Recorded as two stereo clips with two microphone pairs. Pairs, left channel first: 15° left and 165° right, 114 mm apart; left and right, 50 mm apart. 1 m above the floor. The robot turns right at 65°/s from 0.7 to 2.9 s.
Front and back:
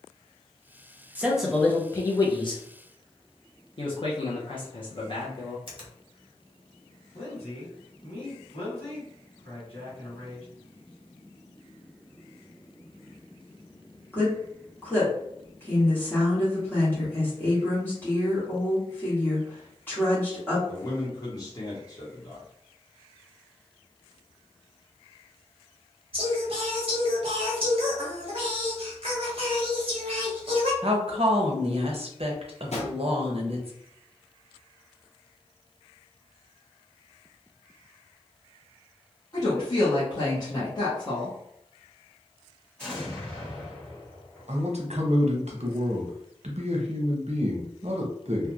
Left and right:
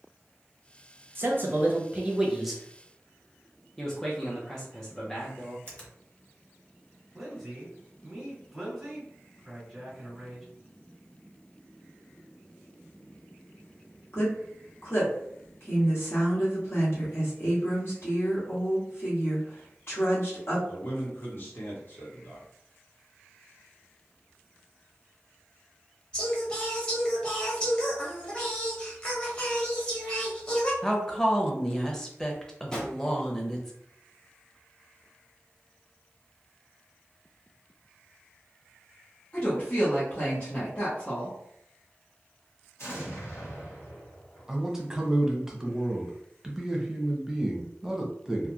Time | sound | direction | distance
1.1 | a man speaking | 95° right | 0.7 m
3.8 | a man speaking | 5° left | 0.6 m
5.7 | a finger snap | 150° left | 1.0 m
7.1 | a man speaking | 5° right | 1.7 m
14.1 | a woman speaking | 85° left | 1.4 m
20.7 | a man speaking | 60° left | 1.2 m
26.1 | singing | 160° left | 0.8 m
30.8 | a woman speaking | 170° left | 0.6 m
32.7 | a drawer | 15° left | 0.9 m
39.3 | a woman speaking | 40° left | 0.9 m
42.8 | an explosion | 90° left | 1.5 m
44.5 | a man speaking | 170° right | 0.7 m